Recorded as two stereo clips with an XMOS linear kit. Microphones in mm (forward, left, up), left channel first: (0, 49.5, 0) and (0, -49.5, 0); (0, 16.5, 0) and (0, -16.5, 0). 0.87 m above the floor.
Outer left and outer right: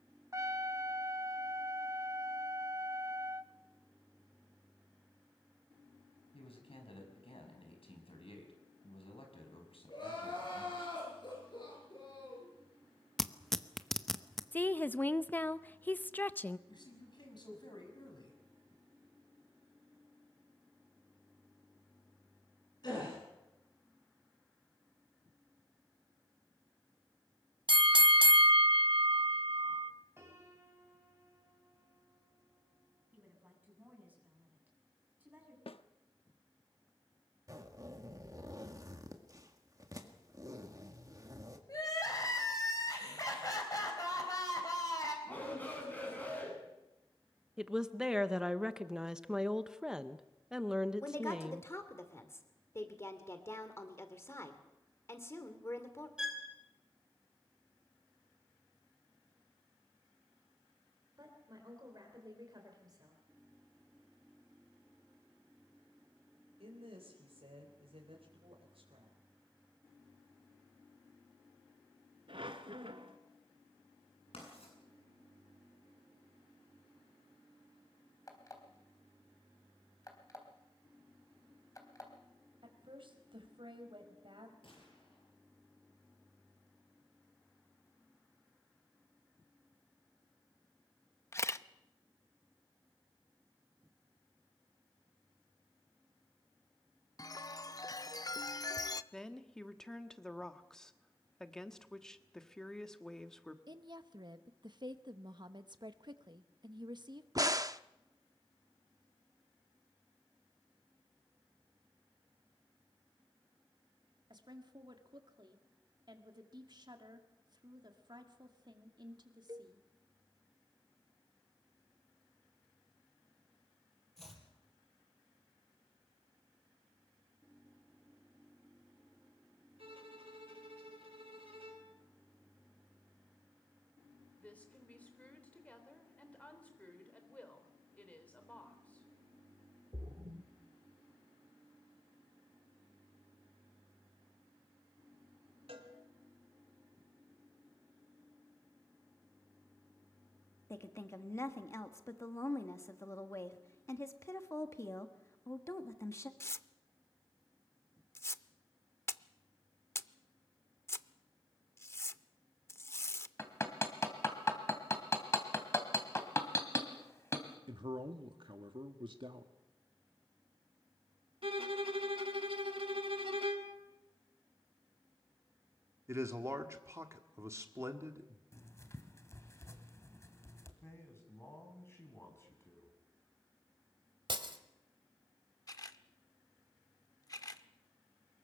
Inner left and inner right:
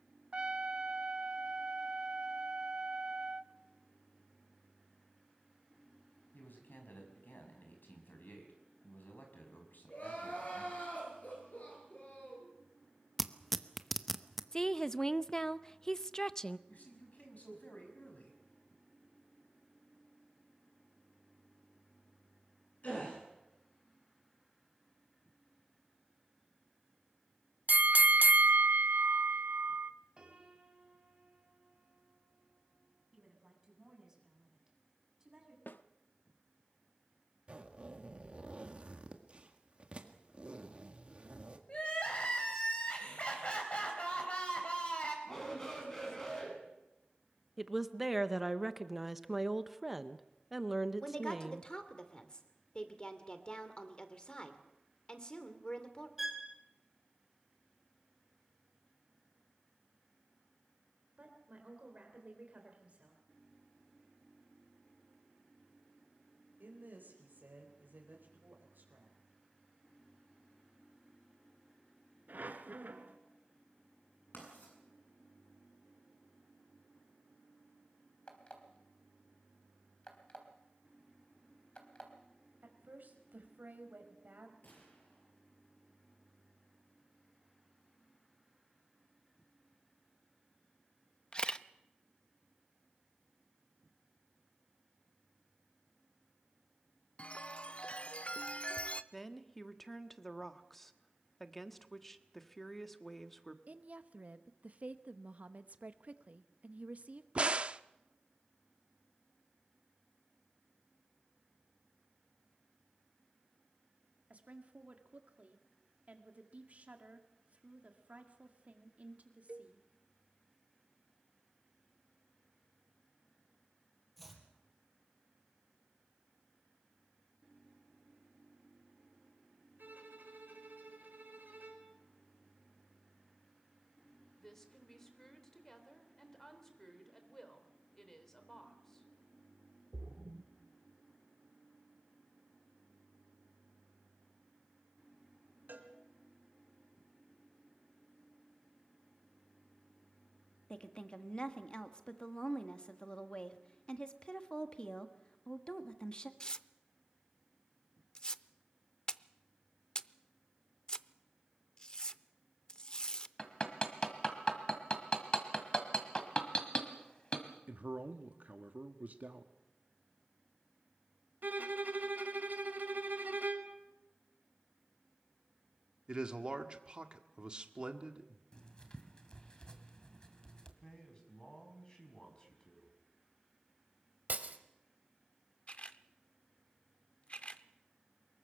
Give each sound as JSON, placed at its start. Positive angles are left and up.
{"t": 0.3, "sound": "a trumpet", "side_deg": -30, "distance_m": 0.6}
{"t": 6.3, "sound": "a man speaking", "side_deg": 75, "distance_m": 5.5}
{"t": 9.9, "sound": "crying", "side_deg": 55, "distance_m": 8.5}
{"t": 13.2, "sound": "tearing paper", "side_deg": 5, "distance_m": 0.9}
{"t": 14.5, "sound": "a woman speaking", "side_deg": 20, "distance_m": 0.6}
{"t": 16.7, "sound": "a man speaking", "side_deg": 50, "distance_m": 6.0}
{"t": 22.8, "sound": "a gasp", "side_deg": 50, "distance_m": 10.0}
{"t": 27.7, "sound": "a bell", "side_deg": -55, "distance_m": 0.8}
{"t": 30.2, "sound": "a piano", "side_deg": -25, "distance_m": 4.0}
{"t": 33.1, "sound": "a woman speaking", "side_deg": -15, "distance_m": 7.0}
{"t": 35.7, "sound": "a snare drum", "side_deg": 80, "distance_m": 0.8}
{"t": 37.5, "sound": "a zipper", "side_deg": -35, "distance_m": 1.9}
{"t": 41.7, "sound": "crying", "side_deg": 35, "distance_m": 4.0}
{"t": 45.2, "sound": "a shout", "side_deg": 20, "distance_m": 10.0}
{"t": 47.6, "sound": "a woman speaking", "side_deg": -10, "distance_m": 0.9}
{"t": 51.0, "sound": "a woman speaking", "side_deg": 25, "distance_m": 2.5}
{"t": 56.2, "sound": "a violin", "side_deg": -5, "distance_m": 3.5}
{"t": 61.2, "sound": "a woman speaking", "side_deg": -40, "distance_m": 3.5}
{"t": 66.6, "sound": "a woman speaking", "side_deg": -80, "distance_m": 4.0}
{"t": 72.3, "sound": "a squeak", "side_deg": -60, "distance_m": 1.5}
{"t": 74.3, "sound": "writing", "side_deg": 80, "distance_m": 8.5}
{"t": 78.3, "sound": "an alarm clock", "side_deg": 35, "distance_m": 3.5}
{"t": 82.6, "sound": "a woman speaking", "side_deg": -60, "distance_m": 4.5}
{"t": 84.6, "sound": "a gunshot", "side_deg": 60, "distance_m": 8.5}
{"t": 91.3, "sound": "a camera shutter", "side_deg": 30, "distance_m": 0.6}
{"t": 97.2, "sound": "a chime", "side_deg": 40, "distance_m": 0.6}
{"t": 99.1, "sound": "a woman speaking", "side_deg": 5, "distance_m": 1.3}
{"t": 103.7, "sound": "a woman speaking", "side_deg": -50, "distance_m": 0.9}
{"t": 107.3, "sound": "a crack", "side_deg": -40, "distance_m": 0.6}
{"t": 114.3, "sound": "a woman speaking", "side_deg": -50, "distance_m": 2.5}
{"t": 119.5, "sound": "a cowbell", "side_deg": -40, "distance_m": 0.9}
{"t": 124.2, "sound": "chopping", "side_deg": 0, "distance_m": 4.5}
{"t": 129.8, "sound": "a violin", "side_deg": -80, "distance_m": 3.5}
{"t": 134.4, "sound": "a woman speaking", "side_deg": 15, "distance_m": 3.5}
{"t": 139.9, "sound": "a splash", "side_deg": -55, "distance_m": 1.9}
{"t": 145.7, "sound": "a cowbell", "side_deg": -75, "distance_m": 2.0}
{"t": 150.7, "sound": "a woman speaking", "side_deg": 25, "distance_m": 1.5}
{"t": 156.4, "sound": "tearing paper", "side_deg": 30, "distance_m": 0.5}
{"t": 163.4, "sound": "hammering", "side_deg": 30, "distance_m": 2.0}
{"t": 167.7, "sound": "a man speaking", "side_deg": -55, "distance_m": 1.3}
{"t": 171.4, "sound": "a violin", "side_deg": -70, "distance_m": 1.8}
{"t": 176.1, "sound": "a man speaking", "side_deg": -30, "distance_m": 1.5}
{"t": 178.5, "sound": "writing", "side_deg": 30, "distance_m": 2.0}
{"t": 180.8, "sound": "a man speaking", "side_deg": 30, "distance_m": 5.5}
{"t": 184.3, "sound": "breaking glass", "side_deg": -55, "distance_m": 1.5}
{"t": 185.7, "sound": "a camera shutter", "side_deg": 40, "distance_m": 0.9}